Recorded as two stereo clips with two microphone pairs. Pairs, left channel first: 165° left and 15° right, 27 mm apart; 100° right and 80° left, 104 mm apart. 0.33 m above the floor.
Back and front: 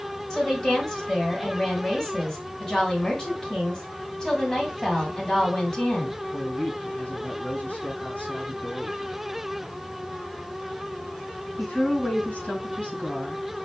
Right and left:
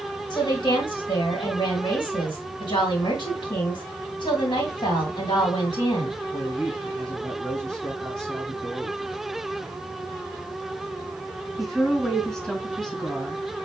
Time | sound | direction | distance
0.3 | a woman speaking | 135° right | 2 m
6.3 | a man speaking | 175° left | 2.5 m
11.6 | a woman speaking | 175° left | 2.5 m